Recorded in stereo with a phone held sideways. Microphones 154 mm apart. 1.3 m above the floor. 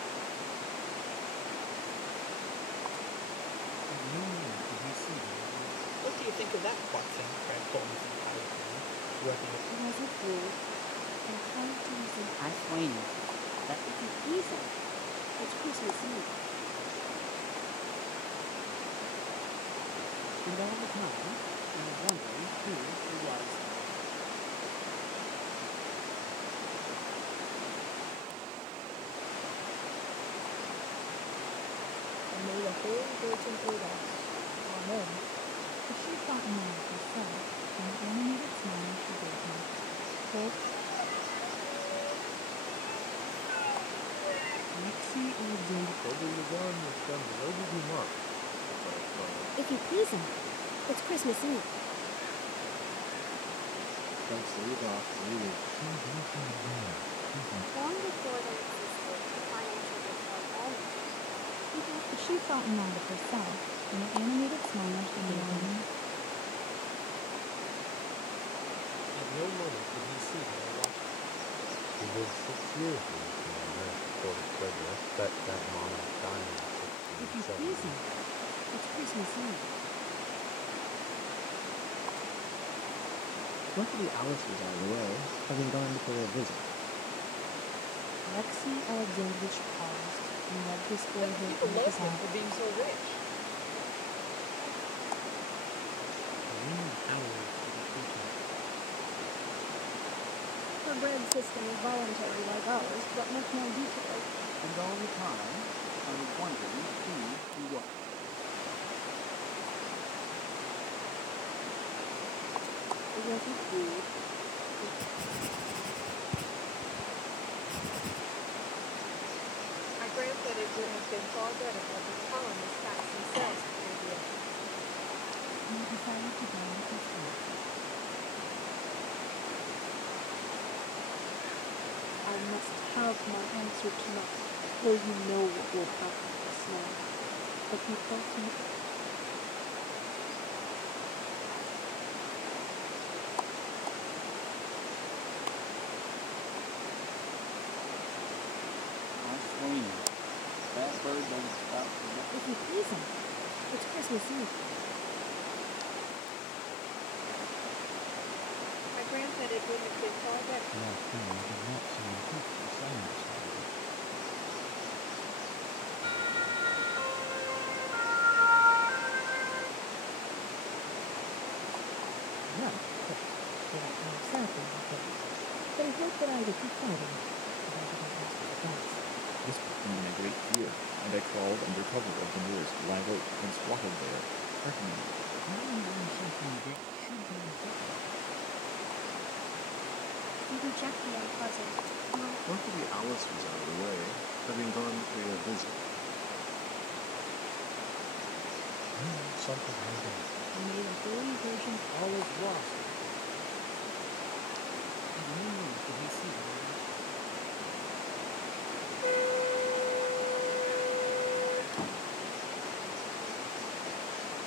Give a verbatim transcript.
What do you think of that boxing performance in California? Working with it was a fool. And trying to use an iPhone. That isn't easy. It's Christmas Eve. And all the time, I was wondering who it was. And made a whole virgin Odas. Amen. But she thought more of herself than the animated smile she gave him. Folks, Alexei Alexandrovich has done loaded remarks. If you please him, it's Christmas Eve. Long before there existed the financial reform element, she thought not of herself in the animated smile she gave him. At no moment did he see her watching. He lived six years in the Court of Pleasure. That that mom is dying. If you please him, it's Christmas Eve. Luckily Alice was on the way, having gone to pay a visit. Alexei Alexandrovich paused and rubbed his forehead and his hand for being so rich. Her bread system is voluntary like ours, but much more detailed. And all the time, I was wondering who he was. It wasn't food. I grant that it would have been far better for the colonists tax themselves to pay the extra. And he decided to go with his food. I must have my answer tonight, though you know what will happen this night. But you felt me. That bird doesn't stop. If you please him, it's Christmas Eve. I grant that it would have been far better. Last thing, I did not see him cook the science side of it. No, but they don't know exactly what it is. They hope that I would keep fighting, but I didn't ask for the best. This put me in a great fear, and I crawled under cover of the nearest live oak and squatted there, hearkening. I am doing something that should be important. You reject the unpleasant. No. Luckily Alice was out of the way, having gone to pay a visit. Mm, something happened. I made a holy version all is lost. And no one could he see them.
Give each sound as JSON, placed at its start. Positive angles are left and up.
{"t": 3.9, "sound": "a man speaking", "side_deg": 90}
{"t": 6.0, "sound": "a man speaking", "side_deg": 55}
{"t": 9.7, "sound": "a woman speaking", "side_deg": -70}
{"t": 12.4, "sound": "a man speaking", "side_deg": -5}
{"t": 13.9, "sound": "a woman speaking", "side_deg": 40}
{"t": 20.4, "sound": "a man speaking", "side_deg": -65}
{"t": 32.3, "sound": "a woman speaking", "side_deg": -25}
{"t": 35.9, "sound": "a woman speaking", "side_deg": -65}
{"t": 40.6, "sound": "a violin", "side_deg": 80}
{"t": 44.7, "sound": "a woman speaking", "side_deg": 55}
{"t": 46.0, "sound": "a man speaking", "side_deg": 35}
{"t": 49.6, "sound": "a woman speaking", "side_deg": 60}
{"t": 54.3, "sound": "a man speaking", "side_deg": -55}
{"t": 55.8, "sound": "a man speaking", "side_deg": 25}
{"t": 57.7, "sound": "a woman speaking", "side_deg": -15}
{"t": 62.1, "sound": "a woman speaking", "side_deg": -40}
{"t": 65.2, "sound": "a woman speaking", "side_deg": 15}
{"t": 69.2, "sound": "a man speaking", "side_deg": 40}
{"t": 72.0, "sound": "a man speaking", "side_deg": 20}
{"t": 77.2, "sound": "a woman speaking", "side_deg": -65}
{"t": 83.8, "sound": "a man speaking", "side_deg": 40}
{"t": 88.2, "sound": "a woman speaking", "side_deg": 20}
{"t": 91.2, "sound": "a woman speaking", "side_deg": 70}
{"t": 96.5, "sound": "a man speaking", "side_deg": 55}
{"t": 100.8, "sound": "a woman speaking", "side_deg": -35}
{"t": 104.6, "sound": "a man speaking", "side_deg": -25}
{"t": 113.2, "sound": "a woman speaking", "side_deg": 35}
{"t": 115.0, "sound": "writing", "side_deg": -65}
{"t": 120.0, "sound": "a woman speaking", "side_deg": 0}
{"t": 123.3, "sound": "a gunshot", "side_deg": -45}
{"t": 125.7, "sound": "a woman speaking", "side_deg": 80}
{"t": 132.3, "sound": "a woman speaking", "side_deg": 55}
{"t": 145.5, "sound": "a clap", "side_deg": -75}
{"t": 149.2, "sound": "a man speaking", "side_deg": -40}
{"t": 152.3, "sound": "a woman speaking", "side_deg": -60}
{"t": 159.0, "sound": "a woman speaking", "side_deg": 70}
{"t": 160.7, "sound": "a man speaking", "side_deg": 45}
{"t": 166.0, "sound": "a siren", "side_deg": -35}
{"t": 172.5, "sound": "a woman speaking", "side_deg": -65}
{"t": 179.4, "sound": "a man speaking", "side_deg": -70}
{"t": 185.5, "sound": "a man speaking", "side_deg": 75}
{"t": 190.4, "sound": "a woman speaking", "side_deg": -15}
{"t": 192.5, "sound": "a man speaking", "side_deg": 20}
{"t": 199.0, "sound": "a man speaking", "side_deg": 0}
{"t": 200.5, "sound": "a woman speaking", "side_deg": -55}
{"t": 201.9, "sound": "a man speaking", "side_deg": 75}
{"t": 205.2, "sound": "a man speaking", "side_deg": 90}
{"t": 209.0, "sound": "a trumpet", "side_deg": 55}
{"t": 211.7, "sound": "a door slam", "side_deg": 30}